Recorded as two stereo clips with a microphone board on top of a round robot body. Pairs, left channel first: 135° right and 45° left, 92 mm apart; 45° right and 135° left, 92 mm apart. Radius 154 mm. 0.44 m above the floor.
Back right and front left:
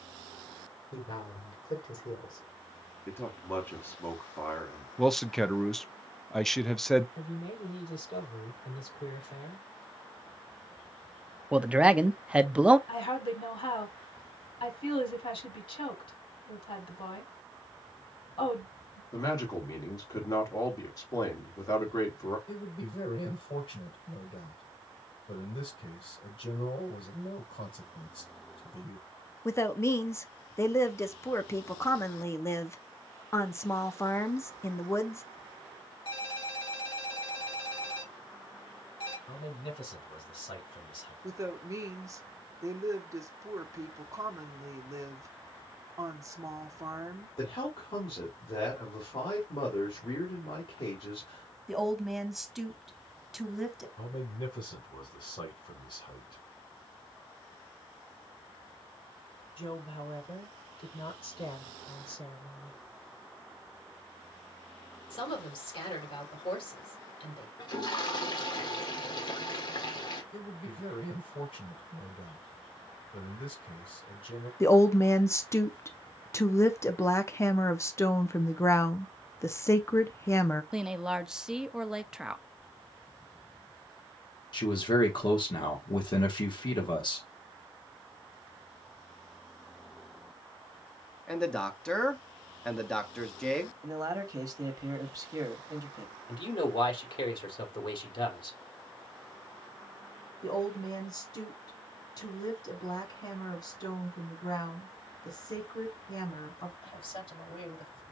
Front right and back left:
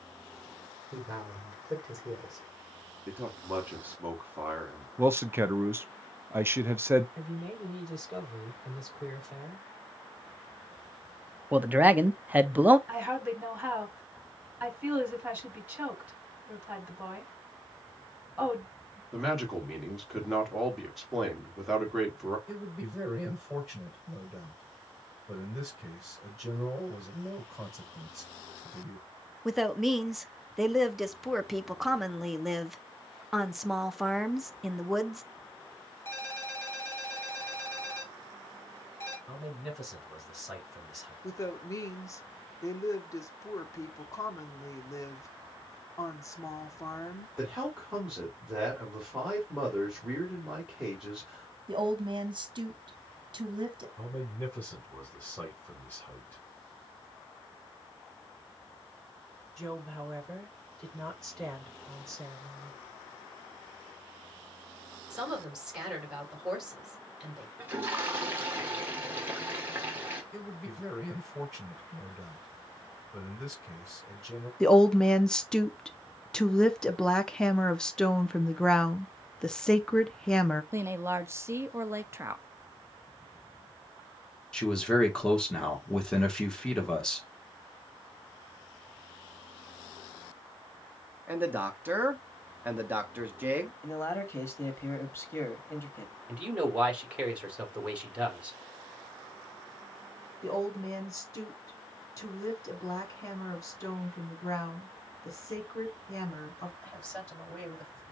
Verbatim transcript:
He bowed and clicked his heels. They talked much of smoke, fire, and... Well, said Caderousse, I should have said... Have you made any discovery in this queer affair? Well, the dragon had blown... I hardly know how. I feel as if I should be choked, replied the boy. Oh... The magical meanings could not all be explained without a great... It would be very unfortunate, no doubt. But in this case, a general was of no consequence to you. Without means, they lived as poor people commonly live, on small farms, in the woods. How magnificent was the sight from this house. Without means, they lived as poor people commonly live, on small farms. But how comes it that of the five mothers reared in my cages, the old man stooped to lift it? How magnificent was the sight from this height. Job, however, did not stand on ceremony. Some of them scattered about the horses, and they... It would be very unfortunate, no doubt. But in this case, a general... The old man stooped to lift a black hammer of stone from the ground, the sacred hammer. Clean a large sea or lake trout. She was very close now, within a few feet of us. And the doctor? And the doctor's jig? In the latter case, they appear obscure, intricate. And do you know why she carries herself the way she does? The old man stooped to lift a black hammer of stone from the ground, the sacred hammer of... I have sent him away with a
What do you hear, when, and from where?
0.9 s a man speaking: 145° right, 2.5 m
3.1 s a man speaking: 175° right, 1.4 m
5.0 s a man speaking: 145° left, 0.7 m
7.2 s a man speaking: 130° right, 3.5 m
11.5 s a man speaking: 100° left, 0.7 m
12.9 s a woman speaking: 150° right, 3 m
19.1 s a man speaking: 135° right, 1.8 m
22.5 s a man speaking: 140° right, 3.5 m
29.4 s a woman speaking: 140° right, 0.8 m
36.0 s a ringtone: 110° right, 2.5 m
39.3 s a man speaking: 135° right, 4 m
41.2 s a woman speaking: straight ahead, 1.2 m
47.4 s a man speaking: 140° right, 2 m
51.7 s a woman speaking: 130° left, 1.3 m
54.0 s a man speaking: 110° right, 3.5 m
59.6 s a woman speaking: 130° right, 4 m
65.1 s a woman speaking: 145° right, 2.5 m
67.6 s a toilet flushing: 155° right, 1.7 m
70.3 s a man speaking: 130° right, 4.5 m
74.6 s a woman speaking: 120° right, 0.8 m
80.7 s a woman speaking: 120° left, 0.8 m
84.5 s a man speaking: 125° right, 1.3 m
91.3 s a man speaking: 155° left, 1.3 m
93.8 s a man speaking: 10° left, 1.6 m
96.3 s a man speaking: 150° right, 2.0 m
100.4 s a woman speaking: 100° right, 2.5 m
106.8 s a woman speaking: 125° right, 4.5 m